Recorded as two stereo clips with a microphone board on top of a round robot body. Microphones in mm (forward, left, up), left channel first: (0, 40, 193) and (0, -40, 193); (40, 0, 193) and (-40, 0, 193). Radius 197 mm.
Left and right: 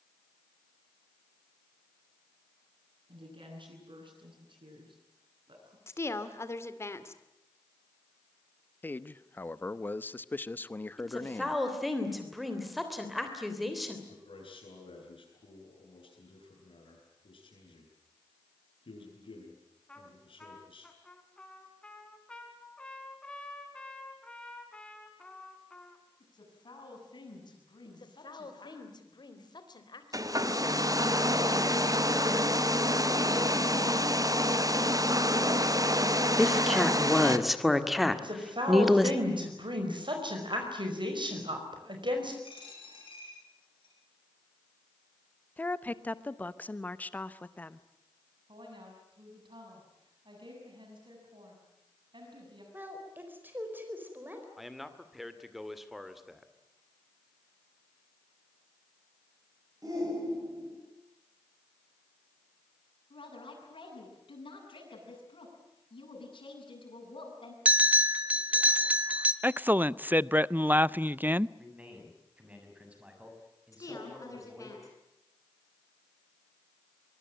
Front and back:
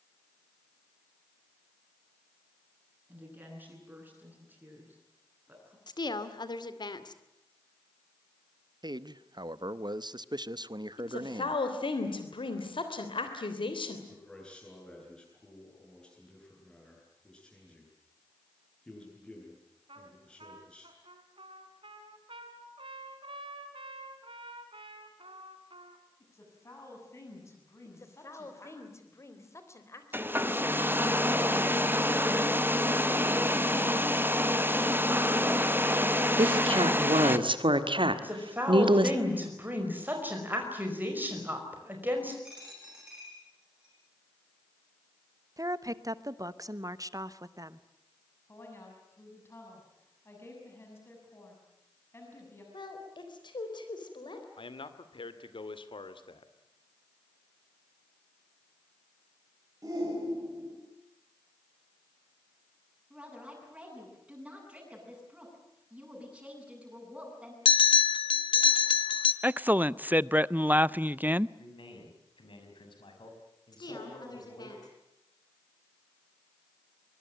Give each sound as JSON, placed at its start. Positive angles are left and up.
{"t": 3.1, "sound": "a woman speaking", "azimuth_deg": -110, "distance_m": 9.5}
{"t": 5.9, "sound": "a woman speaking", "azimuth_deg": 30, "distance_m": 2.5}
{"t": 8.8, "sound": "a man speaking", "azimuth_deg": 155, "distance_m": 1.1}
{"t": 11.0, "sound": "a woman speaking", "azimuth_deg": 0, "distance_m": 3.5}
{"t": 14.1, "sound": "a man speaking", "azimuth_deg": 80, "distance_m": 10.0}
{"t": 19.9, "sound": "a trumpet", "azimuth_deg": 170, "distance_m": 2.0}
{"t": 26.2, "sound": "a woman speaking", "azimuth_deg": 55, "distance_m": 8.0}
{"t": 27.9, "sound": "a woman speaking", "azimuth_deg": 55, "distance_m": 4.0}
{"t": 30.1, "sound": "a hair dryer", "azimuth_deg": -120, "distance_m": 1.7}
{"t": 36.4, "sound": "a woman speaking", "azimuth_deg": 180, "distance_m": 1.8}
{"t": 38.1, "sound": "a woman speaking", "azimuth_deg": -110, "distance_m": 5.5}
{"t": 42.4, "sound": "a dropped coin", "azimuth_deg": 100, "distance_m": 8.0}
{"t": 45.6, "sound": "a woman speaking", "azimuth_deg": 155, "distance_m": 1.4}
{"t": 48.5, "sound": "a woman speaking", "azimuth_deg": -60, "distance_m": 6.5}
{"t": 52.7, "sound": "a woman speaking", "azimuth_deg": -25, "distance_m": 4.5}
{"t": 54.6, "sound": "a man speaking", "azimuth_deg": -5, "distance_m": 2.5}
{"t": 59.8, "sound": "a shout", "azimuth_deg": -135, "distance_m": 5.0}
{"t": 63.1, "sound": "a woman speaking", "azimuth_deg": 100, "distance_m": 9.0}
{"t": 67.7, "sound": "a bell", "azimuth_deg": -15, "distance_m": 1.1}
{"t": 69.4, "sound": "a man speaking", "azimuth_deg": -135, "distance_m": 0.7}
{"t": 71.6, "sound": "a man speaking", "azimuth_deg": -15, "distance_m": 6.5}
{"t": 73.7, "sound": "a woman speaking", "azimuth_deg": 40, "distance_m": 8.5}